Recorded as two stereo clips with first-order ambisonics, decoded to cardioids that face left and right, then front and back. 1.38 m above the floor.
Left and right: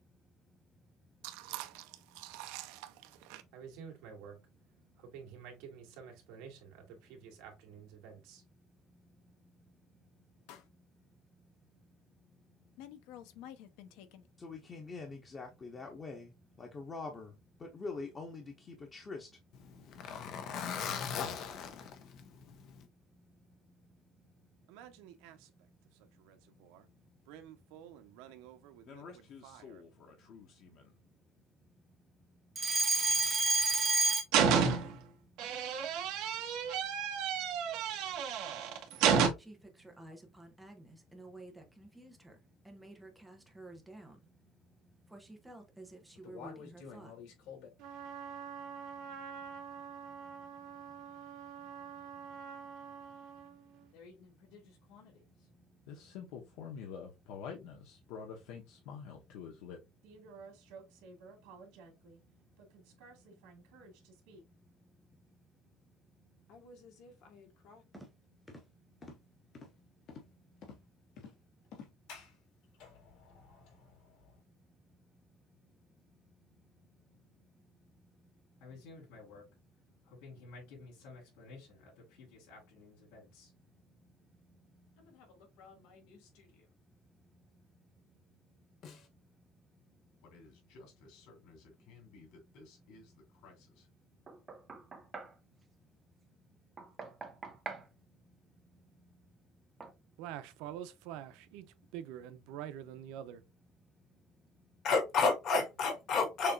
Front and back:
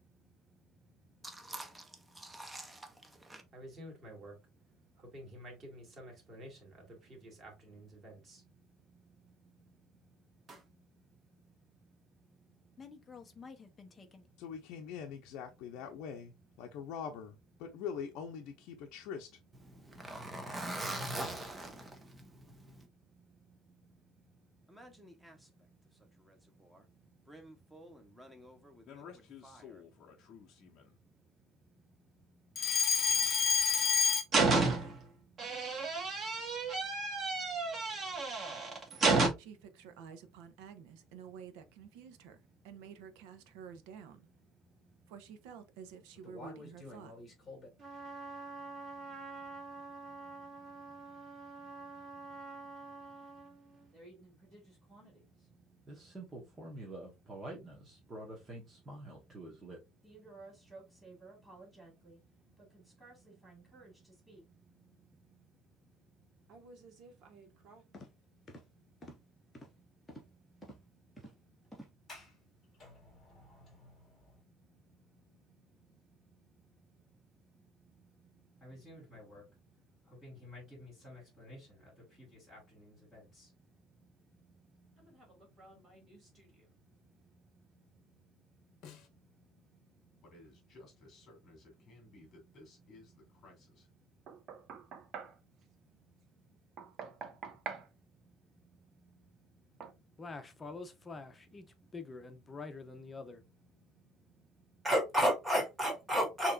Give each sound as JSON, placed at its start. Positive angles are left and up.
{"t": 1.2, "sound": "chewing", "azimuth_deg": -95, "distance_m": 0.6}
{"t": 3.5, "sound": "a man speaking", "azimuth_deg": -115, "distance_m": 2.0}
{"t": 10.5, "sound": "a pop", "azimuth_deg": 105, "distance_m": 0.9}
{"t": 12.8, "sound": "a woman speaking", "azimuth_deg": 70, "distance_m": 0.8}
{"t": 14.4, "sound": "a man speaking", "azimuth_deg": 20, "distance_m": 0.7}
{"t": 19.5, "sound": "a zipper", "azimuth_deg": 100, "distance_m": 0.8}
{"t": 24.7, "sound": "a man speaking", "azimuth_deg": -95, "distance_m": 0.9}
{"t": 28.9, "sound": "a man speaking", "azimuth_deg": 55, "distance_m": 1.0}
{"t": 32.5, "sound": "a fire alarm", "azimuth_deg": -30, "distance_m": 0.8}
{"t": 34.3, "sound": "a door slam", "azimuth_deg": -115, "distance_m": 1.2}
{"t": 39.4, "sound": "a woman speaking", "azimuth_deg": -175, "distance_m": 1.0}
{"t": 46.1, "sound": "a man speaking", "azimuth_deg": 70, "distance_m": 3.0}
{"t": 47.8, "sound": "a trumpet", "azimuth_deg": -115, "distance_m": 2.0}
{"t": 53.9, "sound": "a man speaking", "azimuth_deg": 105, "distance_m": 2.0}
{"t": 55.9, "sound": "a man speaking", "azimuth_deg": 105, "distance_m": 1.1}
{"t": 60.0, "sound": "a woman speaking", "azimuth_deg": -95, "distance_m": 2.0}
{"t": 66.5, "sound": "a woman speaking", "azimuth_deg": 130, "distance_m": 1.6}
{"t": 67.9, "sound": "footsteps", "azimuth_deg": -10, "distance_m": 1.4}
{"t": 72.1, "sound": "a sliding door", "azimuth_deg": 75, "distance_m": 3.0}
{"t": 78.6, "sound": "a man speaking", "azimuth_deg": 95, "distance_m": 3.5}
{"t": 85.0, "sound": "a woman speaking", "azimuth_deg": 110, "distance_m": 2.5}
{"t": 88.8, "sound": "a snare drum", "azimuth_deg": 40, "distance_m": 1.1}
{"t": 90.2, "sound": "a man speaking", "azimuth_deg": 60, "distance_m": 3.0}
{"t": 94.3, "sound": "knocking", "azimuth_deg": -150, "distance_m": 0.7}
{"t": 100.2, "sound": "a man speaking", "azimuth_deg": -75, "distance_m": 0.7}
{"t": 104.8, "sound": "a dog barking", "azimuth_deg": 100, "distance_m": 1.2}